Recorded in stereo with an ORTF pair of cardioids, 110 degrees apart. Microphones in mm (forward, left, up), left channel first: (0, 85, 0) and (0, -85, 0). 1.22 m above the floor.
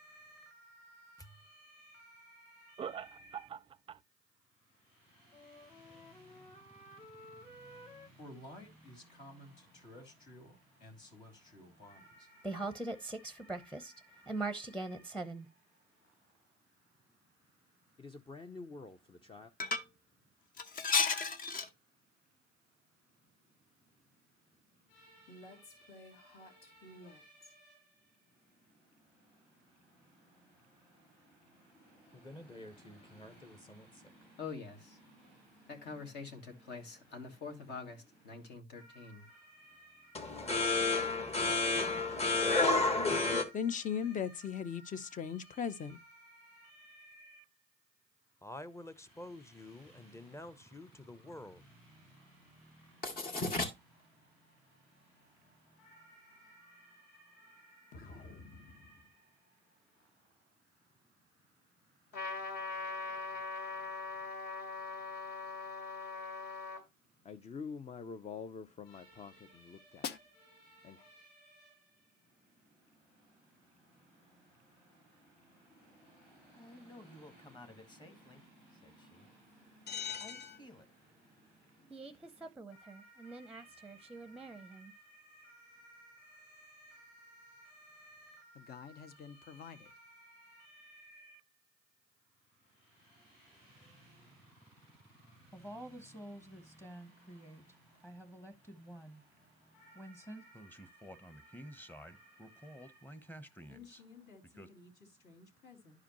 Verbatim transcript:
For light is common to terrestrial and celestial bodies. They halted at six for breakfast and marched again at seven. It is a brand new world for the child. Let's play hot roulette. Within a day or two, King Arthur was somewhat sick. Oh, yes. That conversation took place on the fourth of August, nineteen thirteen. Then she and Betsy had each a strange present. I will expose you and denounce you to the world. I drew my revolver from my pocket and looked at it, and I know he will come out of it safely, said she. I feel it. He ate his supper with her, and then asked her if she would marry him. A guide has been provided. Of all the souls that stand create, I have elected one. When sent those who fought on the king's side were called Lancastrians, because each a strange present.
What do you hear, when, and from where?
1.2 s a pop: 20° left, 0.8 m
2.8 s laughter: 30° right, 0.5 m
5.3 s a flute: 60° left, 2.5 m
8.2 s a man speaking: 70° left, 3.5 m
12.4 s a woman speaking: 5° left, 0.8 m
18.0 s a man speaking: 25° left, 0.6 m
19.6 s dishes clattering: 50° left, 0.9 m
25.3 s a woman speaking: 60° left, 2.5 m
32.1 s a man speaking: 30° left, 1.1 m
34.4 s a man speaking: 70° left, 2 m
40.1 s an alarm: 35° left, 1.3 m
43.5 s a woman speaking: 45° left, 0.7 m
48.4 s a man speaking: 15° left, 0.7 m
53.0 s writing: 55° left, 2 m
57.9 s an explosion: 50° left, 1.0 m
62.1 s a trumpet: 70° left, 3 m
67.2 s a man speaking: 40° left, 0.6 m
70.0 s a snare drum: 65° left, 0.7 m
76.5 s a man speaking: 25° left, 1.5 m
79.9 s a bell: 60° left, 3 m
81.9 s a woman speaking: 10° right, 0.6 m
88.5 s a man speaking: 60° left, 0.7 m
95.5 s a woman speaking: 15° left, 1.1 m
100.5 s a man speaking: 10° left, 0.9 m
103.7 s a woman speaking: 65° left, 3.5 m